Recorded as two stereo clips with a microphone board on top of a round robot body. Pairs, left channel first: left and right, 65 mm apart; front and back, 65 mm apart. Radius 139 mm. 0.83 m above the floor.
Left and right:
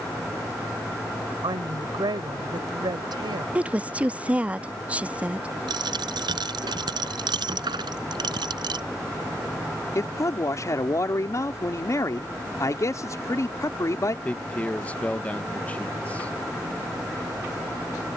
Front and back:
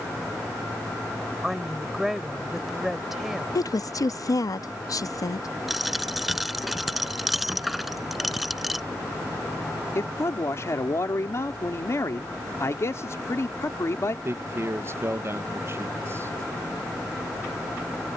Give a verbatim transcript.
I mean the gray one with the red tail. It was too sad, she said. If Pugwash had a watery mouth when he married, I guess it's pretty puppery by... Big tears fell down her cheeks.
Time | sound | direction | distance
1.4 | a woman speaking | 95° right | ?
3.5 | a woman speaking | 20° right | ?
5.7 | a dropped coin | 90° right | ?
9.9 | a man speaking | 50° left | ?
14.2 | a man speaking | 150° left | ?